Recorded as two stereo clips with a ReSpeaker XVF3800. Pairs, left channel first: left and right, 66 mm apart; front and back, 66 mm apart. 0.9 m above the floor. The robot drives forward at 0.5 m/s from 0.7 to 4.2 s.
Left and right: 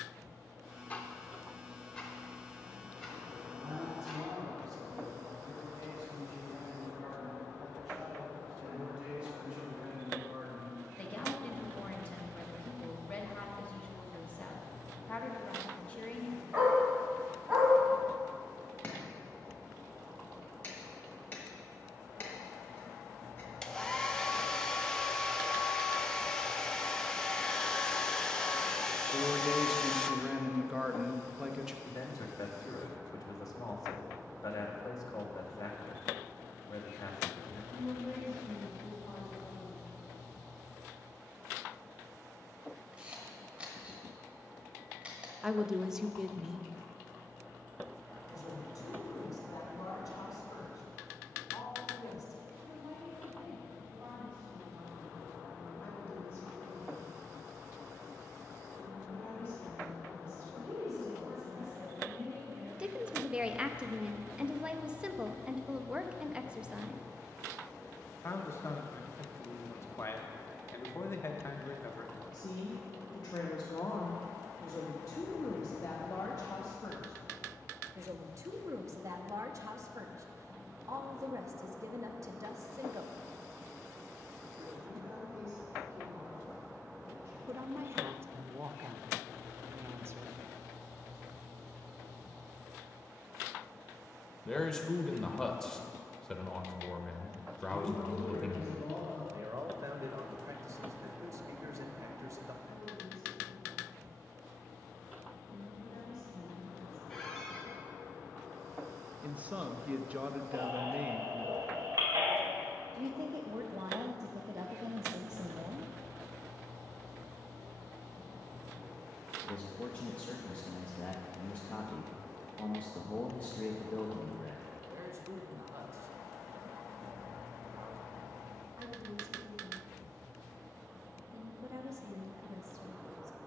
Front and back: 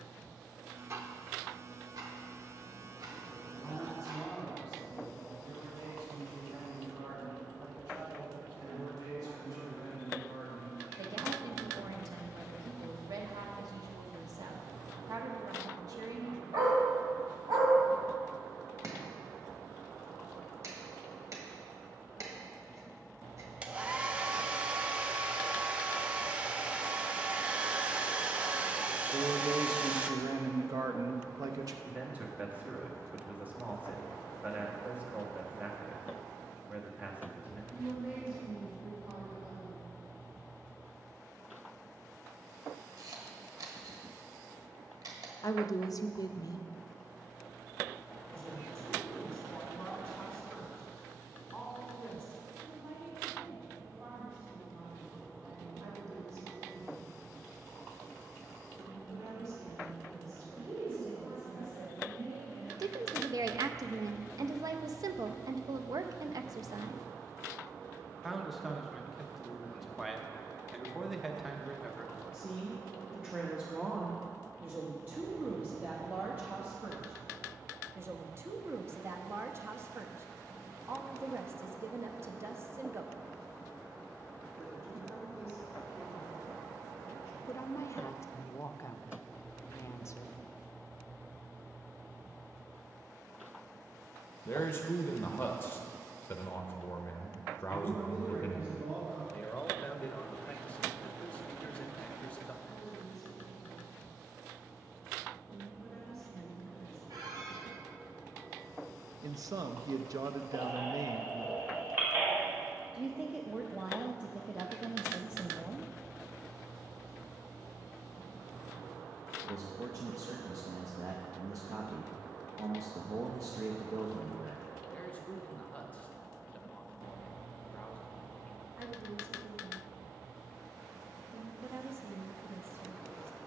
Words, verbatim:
Well, that's one of them. So whatever it takes to make sure you have a new garden. Like I try to say, whatever it takes to make sure you have a new garden. The gallop in Warrington, where the people read half as usual to the south, crowded around, cheering. Four days since we ran in the garden, like a... He then took Bethsura, which was a small city, but at a place called Bethzachda, where the Passover dinner. I will do as you bid me. Dickens was a very active man, and his life was simple and full of work and exercise. Silent astonishment kept the little ones quiet, and before they had time to recover... See, the trail is gone. There's only two rooms of that large house burnt. There's only two rooms of that large house burnt. All of the rest is given up to dust and go. Put on my hat and walk out, I answered. There is food in the huts, said an Oxmoor man, drowsily looking at me. They are all founded on the practice of the good speakers and actors in the In some, he had jotted down a name. Do you think it worthwhile to pick it up again and sing some more? It is a fortunate circumstance that, in this copy, almost the whole history of the building be read. There is food in the huts, said an Oxmoor man, drowsily looking at me. I will do as you bid me. But I was here for this very reason.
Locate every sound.
0.9 s ticking: 150° left, 0.6 m; by 4.2 s 175° left, 2 m
3.6 s a man speaking: 85° right, 2.5 m; by 5.3 s 95° right, 2.5 m
5.4 s a man speaking: straight behind, 3.5 m
8.6 s a man speaking: 165° right, 3.5 m
11.0 s a woman speaking: 155° left, 1.2 m
16.5 s a dog barking: 160° right, 2.5 m
18.8 s chopping: 145° left, 1.4 m
23.6 s a hair dryer: 145° left, 0.5 m
29.1 s a man speaking: 170° right, 0.8 m
31.9 s a man speaking: 115° left, 1.2 m
37.7 s a woman speaking: 130° left, 2 m
42.9 s a camera shutter: 160° right, 1.4 m
45.4 s a woman speaking: 5° right, 0.5 m
48.3 s a woman speaking: 80° left, 2 m
52.5 s a woman speaking: 150° right, 2.5 m
55.8 s a woman speaking: 145° left, 3.5 m
60.5 s a woman speaking: 130° right, 3.5 m
62.8 s a woman speaking: 160° right, 0.5 m
68.2 s a man speaking: 95° left, 0.7 m
72.3 s a woman speaking: 105° left, 1.1 m
74.6 s a woman speaking: 120° left, 1.2 m
78.0 s a woman speaking: 125° right, 0.9 m
84.5 s a woman speaking: 130° right, 1.7 m
87.5 s a woman speaking: 40° right, 0.5 m
94.5 s a man speaking: 20° left, 0.7 m
97.7 s a man speaking: 135° left, 2.5 m
99.3 s a man speaking: 65° right, 0.8 m
102.7 s a woman speaking: 85° left, 2.0 m
107.1 s a squeak: 170° left, 2.0 m
109.2 s a man speaking: 155° right, 0.5 m
110.5 s a baby crying: 125° right, 2 m
112.9 s a woman speaking: 105° right, 0.5 m
119.4 s a man speaking: 155° left, 0.6 m
124.9 s a man speaking: 60° right, 0.8 m
128.8 s a woman speaking: 125° right, 0.9 m